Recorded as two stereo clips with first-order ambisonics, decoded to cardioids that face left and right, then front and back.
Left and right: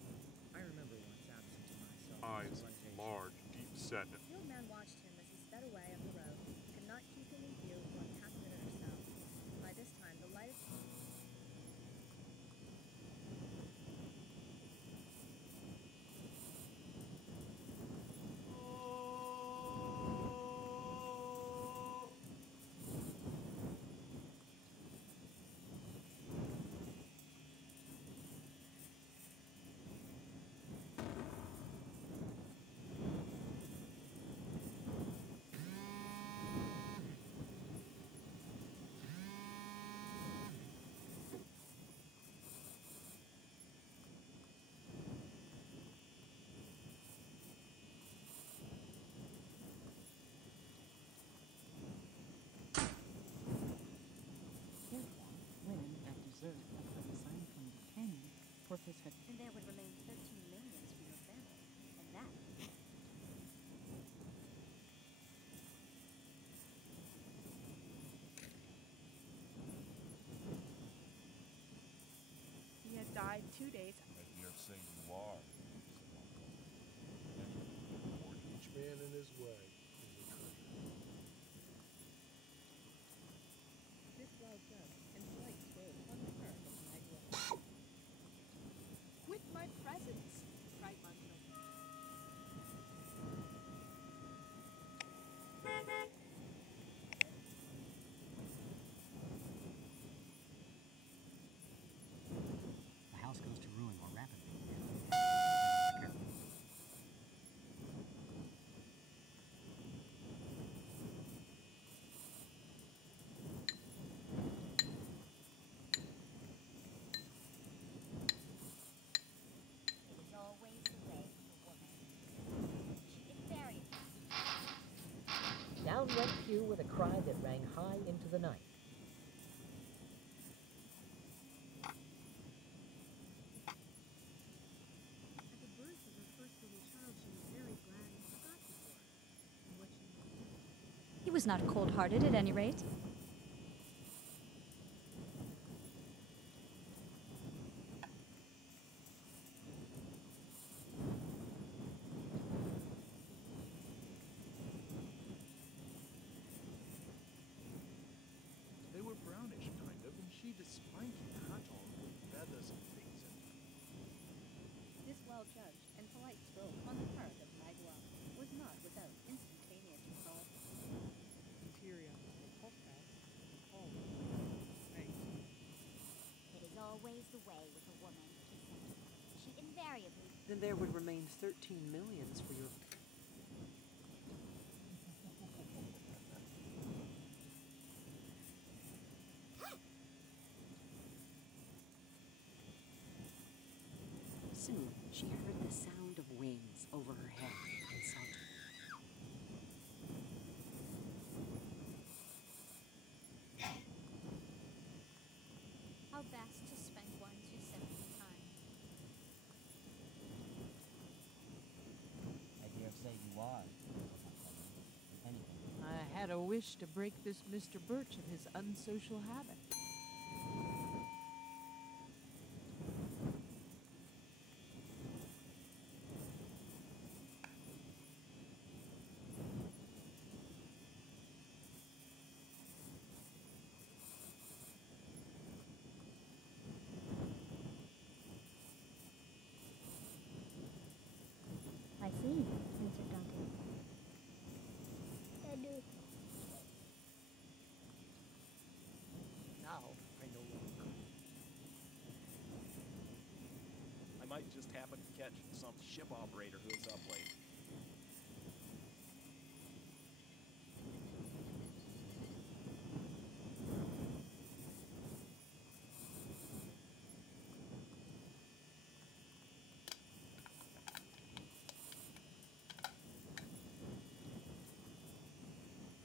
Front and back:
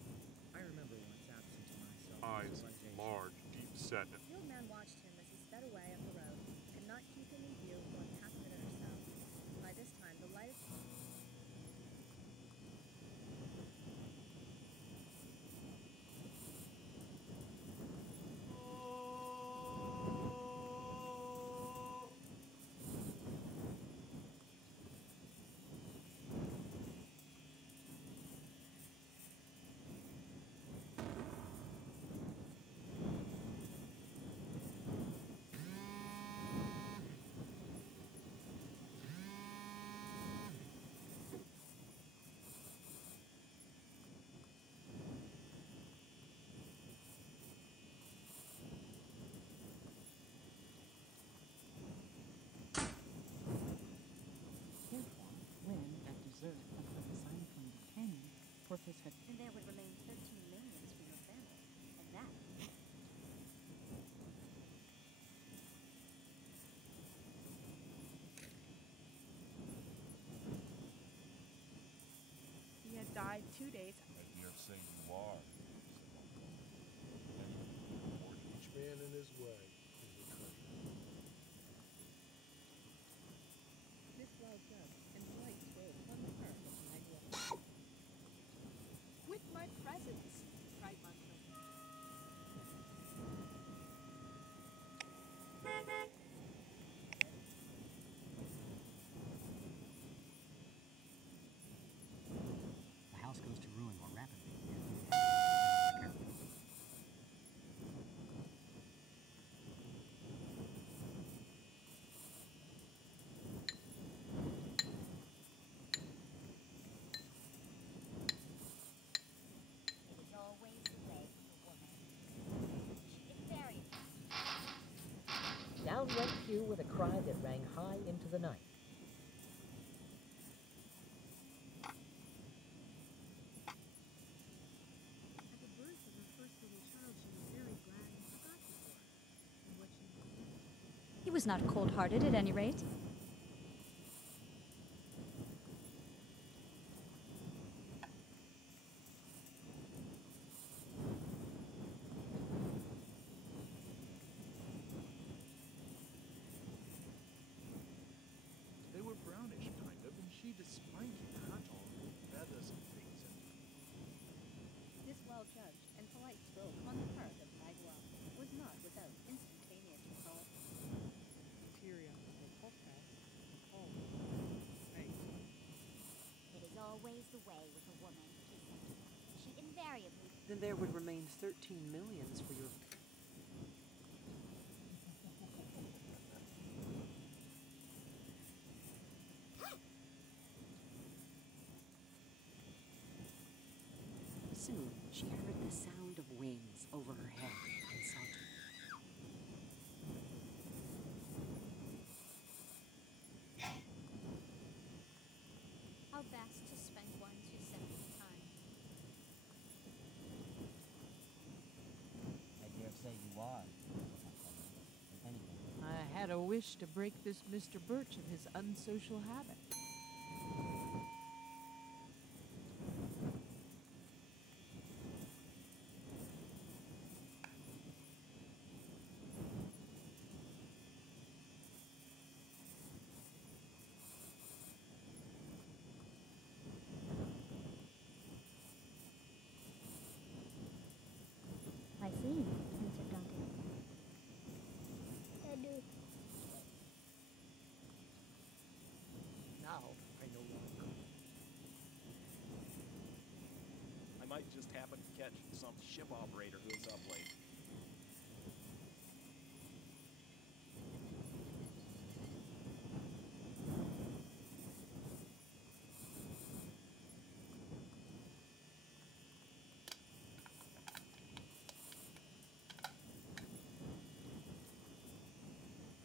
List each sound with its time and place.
0.5 s a man speaking: 140° right
2.2 s a man speaking: 170° left
4.3 s a woman speaking: 140° left
10.7 s a guitar: 60° left
18.5 s singing: 70° left
31.0 s an explosion: 130° left
35.5 s a phone buzzing: 125° right
52.7 s a door slam: 95° right
54.9 s a woman speaking: 145° right
59.3 s a woman speaking: 160° left
62.6 s a whoosh: 150° left
68.4 s a door slam: 105° left
72.8 s a woman speaking: 105° right
74.2 s a man speaking: straight behind
78.4 s a man speaking: 45° right
84.2 s a woman speaking: 165° left
87.3 s a drill: 90° right
89.2 s a woman speaking: 50° left
91.5 s a trumpet: 85° left
95.0 s a car horn: 125° left
103.1 s a man speaking: 110° right
105.1 s an alarm: 165° right
113.7 s a clink: 70° left
120.1 s a woman speaking: 25° right
123.9 s a drill: 110° right
125.8 s a man speaking: 65° right
131.8 s a clap: 70° left
135.5 s a woman speaking: 5° left
141.3 s a woman speaking: 70° right
148.0 s tapping: 110° right
158.9 s a man speaking: 140° left
165.1 s a woman speaking: 45° right
171.6 s a woman speaking: 15° left
176.5 s a woman speaking: 130° left
180.5 s a woman speaking: 110° left
182.8 s a thud: 60° left
184.9 s laughter: 15° right
189.5 s a zipper: 15° right
194.5 s a woman speaking: 105° left
197.4 s a scream: 30° left
203.6 s a sneeze: 85° left
206.1 s a woman speaking: 15° right
212.6 s a man speaking: 100° right
215.8 s a woman speaking: 170° right
219.7 s a bell: 105° left
227.4 s a clap: 140° right
242.0 s a woman speaking: 105° right
245.2 s a child speaking: 15° left
249.6 s a man speaking: 170° right
254.2 s a man speaking: 10° left
256.7 s a dropped coin: 105° left
269.9 s crumpling: 100° left